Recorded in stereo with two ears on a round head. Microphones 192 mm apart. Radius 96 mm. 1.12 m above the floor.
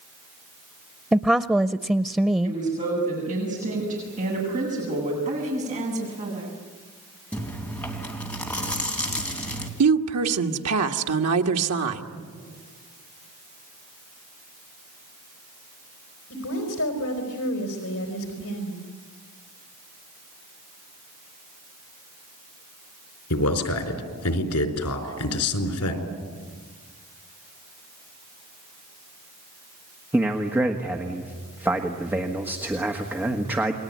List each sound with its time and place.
1.1 s a woman speaking: 5° right (ahead or behind), 0.5 m
2.4 s a woman speaking: 35° right (ahead or behind), 8 m
5.2 s a woman speaking: 35° right (ahead or behind), 9.5 m
7.3 s chewing: 5° left (ahead or behind), 3.5 m
9.8 s a woman speaking: 80° right, 1.6 m
16.3 s a woman speaking: 70° left (ahead or behind), 4.5 m
23.3 s a man speaking: 80° left, 4 m
30.1 s a man speaking: 10° right (ahead or behind), 1.6 m